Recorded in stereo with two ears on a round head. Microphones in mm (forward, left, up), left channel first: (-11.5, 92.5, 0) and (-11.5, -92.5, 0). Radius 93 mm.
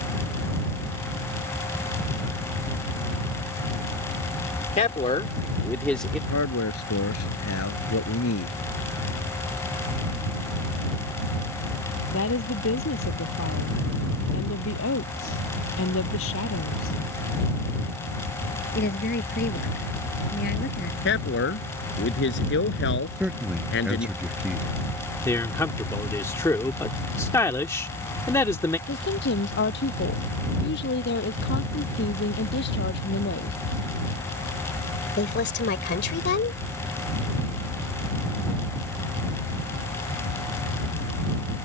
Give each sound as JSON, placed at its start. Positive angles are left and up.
{"t": 4.8, "sound": "a man speaking", "side_deg": 30}
{"t": 6.3, "sound": "a man speaking", "side_deg": 85}
{"t": 12.1, "sound": "a woman speaking", "side_deg": 75}
{"t": 18.8, "sound": "a woman speaking", "side_deg": 50}
{"t": 21.1, "sound": "a man speaking", "side_deg": 60}
{"t": 23.2, "sound": "a man speaking", "side_deg": -5}
{"t": 25.2, "sound": "a man speaking", "side_deg": 15}
{"t": 28.9, "sound": "a woman speaking", "side_deg": 55}
{"t": 35.2, "sound": "a woman speaking", "side_deg": 55}